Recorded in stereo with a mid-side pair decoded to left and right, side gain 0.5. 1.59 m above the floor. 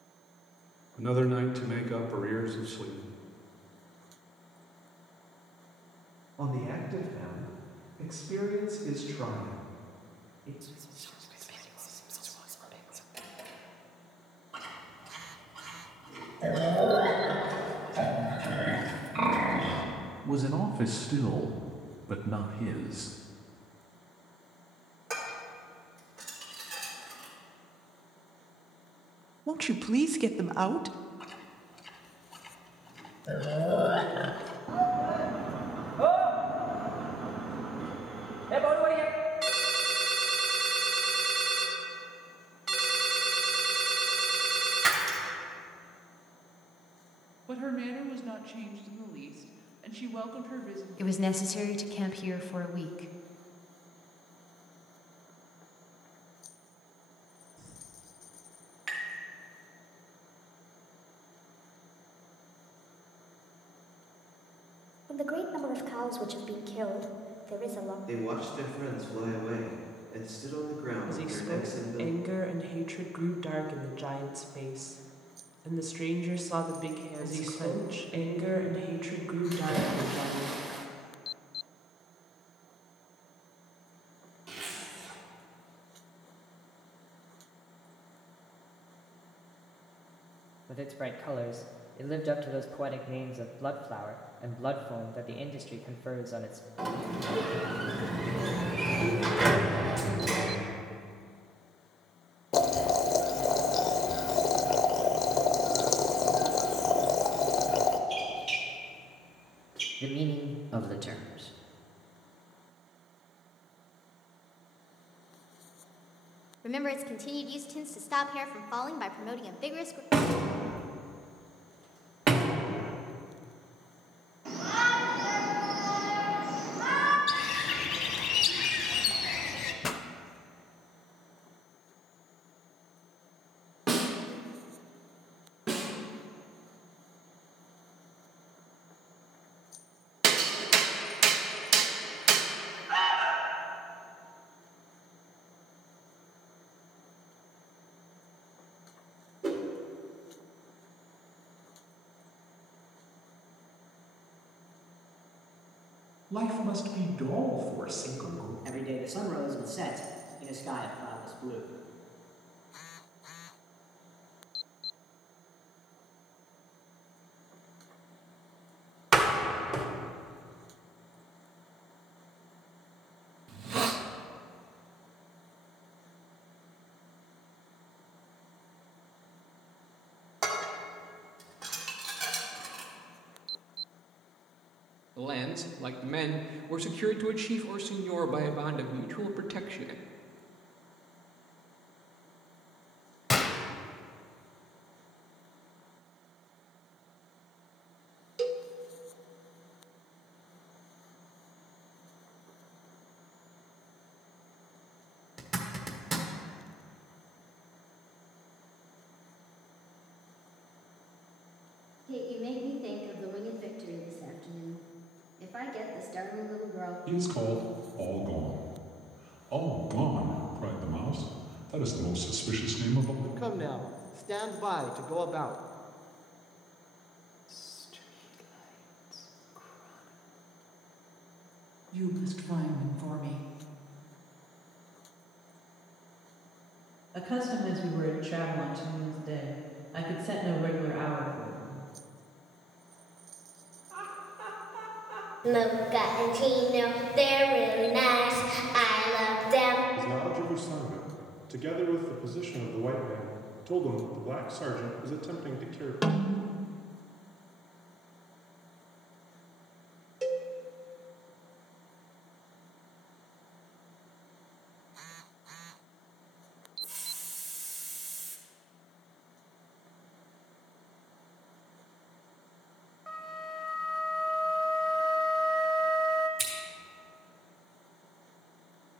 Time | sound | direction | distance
1.0 | a man speaking | 40° right | 1.3 m
6.4 | a man speaking | 65° right | 1.7 m
10.6 | whispering | 60° right | 0.6 m
13.1 | a drawer | 40° right | 3.5 m
14.5 | chewing | 65° right | 2.5 m
20.2 | a man speaking | 40° right | 0.7 m
25.1 | dishes clattering | 65° right | 3 m
29.5 | a woman speaking | 35° right | 0.5 m
31.2 | chewing | 5° left | 0.9 m
34.7 | a shout | 45° right | 0.7 m
39.4 | a ringtone | 50° right | 3 m
44.8 | breaking glass | 45° right | 2.5 m
47.5 | a woman speaking | 45° right | 0.9 m
51.0 | a woman speaking | 25° left | 0.8 m
57.6 | crumpling | 65° right | 2.5 m
58.9 | tapping | 35° right | 2 m
65.1 | a woman speaking | 30° right | 1.2 m
68.1 | a man speaking | 70° right | 3.5 m
71.1 | a woman speaking | 30° right | 1.3 m
77.2 | a woman speaking | 65° right | 1.1 m
79.5 | a splash | 40° right | 1.6 m
84.5 | a zipper | 60° right | 2.5 m
90.7 | a man speaking | 20° right | 0.6 m
96.8 | a sliding door | 35° right | 1.4 m
102.5 | boiling | 50° left | 0.7 m
108.1 | a squeak | 45° right | 1.7 m
110.0 | a man speaking | 40° right | 0.7 m
116.6 | a woman speaking | 20° left | 0.6 m
120.1 | a door slam | 60° right | 1.5 m
124.5 | a shout | 65° right | 3 m
127.3 | a bird | 70° left | 0.9 m
129.8 | a pop | 35° left | 0.7 m
133.9 | a snare drum | 50° right | 1.7 m
135.7 | a snare drum | 40° right | 3 m
140.2 | hammering | 70° right | 0.6 m
142.9 | an alarm | 55° right | 1.9 m
149.4 | a whoosh | 55° right | 2 m
156.3 | a man speaking | 40° right | 2.5 m
158.7 | a man speaking | 40° right | 3 m
169.1 | a door slam | 45° right | 1.8 m
173.5 | a hiss | 60° right | 0.7 m
180.4 | dishes clattering | 55° right | 1.9 m
185.2 | a man speaking | 60° right | 0.9 m
193.3 | a gunshot | 20° left | 0.8 m
198.4 | a cowbell | 55° right | 0.8 m
205.4 | a zipper | 40° right | 1.3 m
212.1 | a woman speaking | 45° right | 1.3 m
217.1 | a man speaking | 65° right | 1.9 m
223.2 | a man speaking | 5° right | 0.7 m
227.5 | whispering | 35° left | 0.5 m
231.9 | a woman speaking | 60° right | 1.5 m
237.1 | a woman speaking | 45° right | 2 m
243.9 | laughter | 70° right | 1.7 m
245.4 | singing | 45° right | 1.9 m
249.9 | a man speaking | 40° right | 3.5 m
256.0 | a snare drum | straight ahead | 0.8 m
260.2 | a cowbell | 35° right | 1.2 m
266.8 | a hiss | 35° right | 1.5 m
273.1 | a flute | 5° right | 1.0 m
276.4 | scissors | 50° right | 3.5 m